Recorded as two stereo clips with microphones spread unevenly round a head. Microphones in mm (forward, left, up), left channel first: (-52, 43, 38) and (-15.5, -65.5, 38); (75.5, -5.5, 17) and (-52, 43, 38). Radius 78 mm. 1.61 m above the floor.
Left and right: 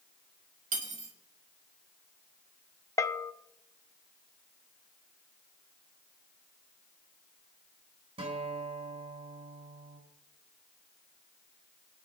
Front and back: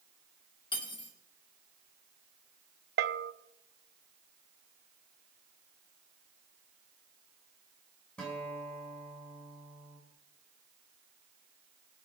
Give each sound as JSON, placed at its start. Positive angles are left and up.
{"t": 0.7, "sound": "cutlery clinking", "azimuth_deg": -85, "distance_m": 2.0}
{"t": 3.0, "sound": "a bell", "azimuth_deg": 175, "distance_m": 0.6}
{"t": 8.2, "sound": "a guitar", "azimuth_deg": -105, "distance_m": 4.5}